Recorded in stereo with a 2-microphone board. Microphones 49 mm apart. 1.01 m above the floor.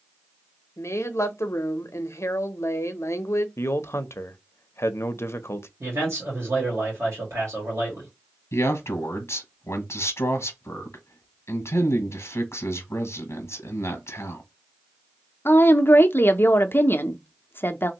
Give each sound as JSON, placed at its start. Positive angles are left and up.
{"t": 0.8, "sound": "a woman speaking", "side_deg": 75, "distance_m": 0.6}
{"t": 3.6, "sound": "a man speaking", "side_deg": 65, "distance_m": 0.5}
{"t": 5.8, "sound": "a man speaking", "side_deg": -75, "distance_m": 1.6}
{"t": 8.5, "sound": "a man speaking", "side_deg": 70, "distance_m": 0.9}
{"t": 15.4, "sound": "a woman speaking", "side_deg": 50, "distance_m": 0.5}